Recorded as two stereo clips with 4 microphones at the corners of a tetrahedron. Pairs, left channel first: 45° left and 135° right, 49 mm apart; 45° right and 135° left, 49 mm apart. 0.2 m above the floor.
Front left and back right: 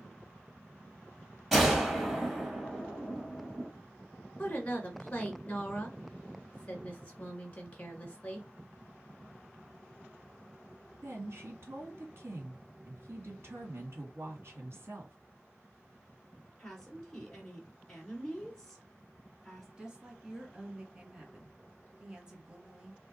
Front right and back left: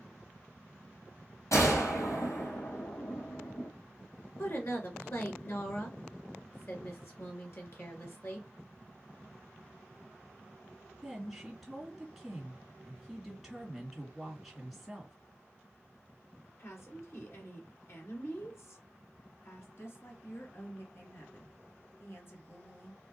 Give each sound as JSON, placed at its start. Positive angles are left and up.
{"t": 1.5, "sound": "a gunshot", "azimuth_deg": -45, "distance_m": 2.5}
{"t": 4.4, "sound": "a woman speaking", "azimuth_deg": -15, "distance_m": 2.0}
{"t": 11.0, "sound": "a woman speaking", "azimuth_deg": -135, "distance_m": 2.5}
{"t": 16.6, "sound": "a woman speaking", "azimuth_deg": -35, "distance_m": 3.0}
{"t": 19.8, "sound": "a woman speaking", "azimuth_deg": -65, "distance_m": 2.0}